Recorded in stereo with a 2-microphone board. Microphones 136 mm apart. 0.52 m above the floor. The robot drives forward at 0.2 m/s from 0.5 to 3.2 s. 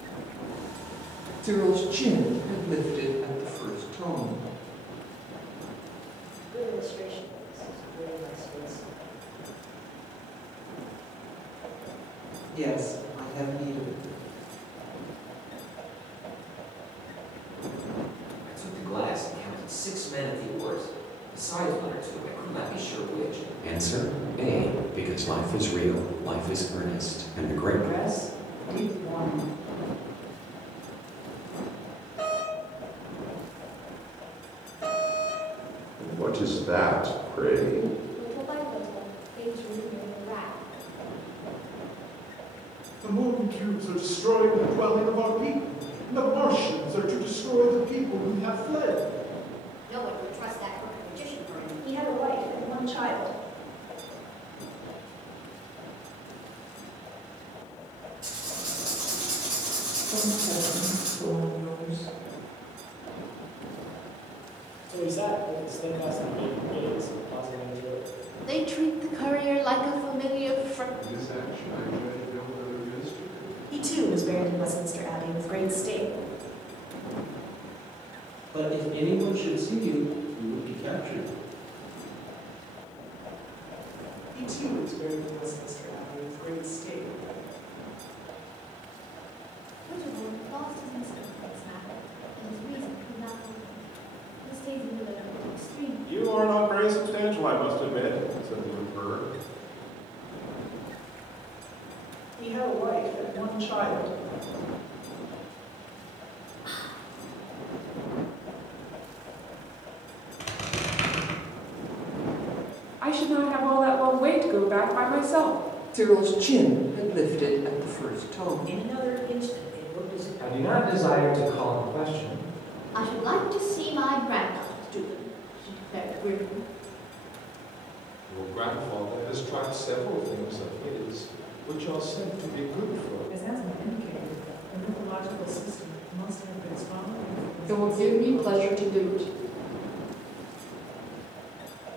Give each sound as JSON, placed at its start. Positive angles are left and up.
{"t": 1.4, "sound": "a woman speaking", "side_deg": -15, "distance_m": 0.6}
{"t": 6.5, "sound": "a man speaking", "side_deg": -10, "distance_m": 1.4}
{"t": 12.5, "sound": "a woman speaking", "side_deg": 45, "distance_m": 1.5}
{"t": 18.4, "sound": "a man speaking", "side_deg": 30, "distance_m": 1.6}
{"t": 23.6, "sound": "a man speaking", "side_deg": 25, "distance_m": 0.9}
{"t": 27.8, "sound": "a woman speaking", "side_deg": 30, "distance_m": 1.0}
{"t": 32.2, "sound": "a doorbell", "side_deg": 25, "distance_m": 1.3}
{"t": 36.0, "sound": "a man speaking", "side_deg": -20, "distance_m": 0.7}
{"t": 38.1, "sound": "a woman speaking", "side_deg": 55, "distance_m": 1.2}
{"t": 43.0, "sound": "a man speaking", "side_deg": -60, "distance_m": 1.7}
{"t": 49.9, "sound": "a woman speaking", "side_deg": -55, "distance_m": 1.2}
{"t": 51.8, "sound": "a woman speaking", "side_deg": -70, "distance_m": 1.8}
{"t": 58.2, "sound": "writing", "side_deg": -30, "distance_m": 2.0}
{"t": 60.1, "sound": "a woman speaking", "side_deg": 20, "distance_m": 0.9}
{"t": 64.9, "sound": "a man speaking", "side_deg": 50, "distance_m": 1.0}
{"t": 68.5, "sound": "a woman speaking", "side_deg": 5, "distance_m": 0.7}
{"t": 70.9, "sound": "a man speaking", "side_deg": 35, "distance_m": 1.7}
{"t": 73.7, "sound": "a woman speaking", "side_deg": 0, "distance_m": 1.2}
{"t": 78.5, "sound": "a woman speaking", "side_deg": -45, "distance_m": 1.4}
{"t": 84.3, "sound": "a woman speaking", "side_deg": 50, "distance_m": 1.9}
{"t": 89.9, "sound": "a woman speaking", "side_deg": 30, "distance_m": 1.0}
{"t": 96.0, "sound": "a man speaking", "side_deg": 30, "distance_m": 0.9}
{"t": 102.4, "sound": "a woman speaking", "side_deg": 50, "distance_m": 1.1}
{"t": 106.6, "sound": "whispering", "side_deg": 35, "distance_m": 0.8}
{"t": 110.4, "sound": "a squeak", "side_deg": 60, "distance_m": 0.5}
{"t": 113.0, "sound": "a woman speaking", "side_deg": -20, "distance_m": 0.7}
{"t": 115.9, "sound": "a woman speaking", "side_deg": 15, "distance_m": 0.6}
{"t": 118.7, "sound": "a man speaking", "side_deg": -20, "distance_m": 1.0}
{"t": 120.4, "sound": "a man speaking", "side_deg": 35, "distance_m": 0.8}
{"t": 122.9, "sound": "a woman speaking", "side_deg": 35, "distance_m": 1.0}
{"t": 128.3, "sound": "a man speaking", "side_deg": 55, "distance_m": 1.3}
{"t": 133.3, "sound": "a woman speaking", "side_deg": 65, "distance_m": 1.4}
{"t": 137.7, "sound": "a woman speaking", "side_deg": -15, "distance_m": 1.0}